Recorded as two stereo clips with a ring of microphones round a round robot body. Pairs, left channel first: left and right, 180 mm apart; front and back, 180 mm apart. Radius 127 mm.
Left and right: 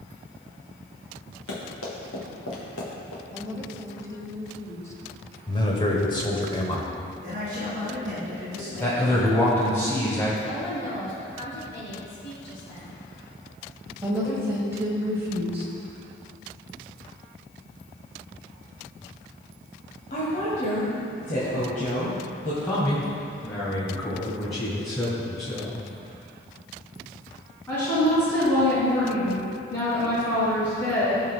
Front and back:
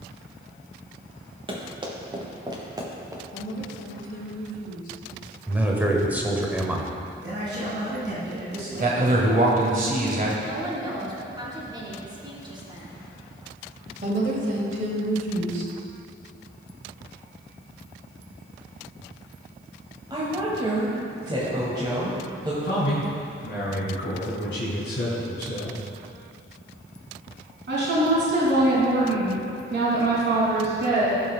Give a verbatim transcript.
I'm not a very good soldier, am I? Then I shall not attempt it. That other who walked in the sea, is that? Contemplating his feet just then. Another thanked him and refused. I wonder, said Ojo, the coming, Marion recalled when she had said it herself. I shall not stay long at Morton, now that my father is dead.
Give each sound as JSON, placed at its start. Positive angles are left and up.
{"t": 1.5, "sound": "running footsteps", "azimuth_deg": 115, "distance_m": 3.5}
{"t": 3.3, "sound": "a woman speaking", "azimuth_deg": 20, "distance_m": 2.0}
{"t": 5.5, "sound": "a man speaking", "azimuth_deg": 110, "distance_m": 1.3}
{"t": 7.2, "sound": "a man speaking", "azimuth_deg": -145, "distance_m": 3.0}
{"t": 8.8, "sound": "a man speaking", "azimuth_deg": 165, "distance_m": 1.7}
{"t": 10.4, "sound": "a woman speaking", "azimuth_deg": 115, "distance_m": 3.0}
{"t": 14.0, "sound": "a woman speaking", "azimuth_deg": -165, "distance_m": 1.4}
{"t": 20.1, "sound": "a woman speaking", "azimuth_deg": 120, "distance_m": 1.7}
{"t": 22.6, "sound": "a man speaking", "azimuth_deg": 15, "distance_m": 3.0}
{"t": 27.7, "sound": "a woman speaking", "azimuth_deg": 170, "distance_m": 3.5}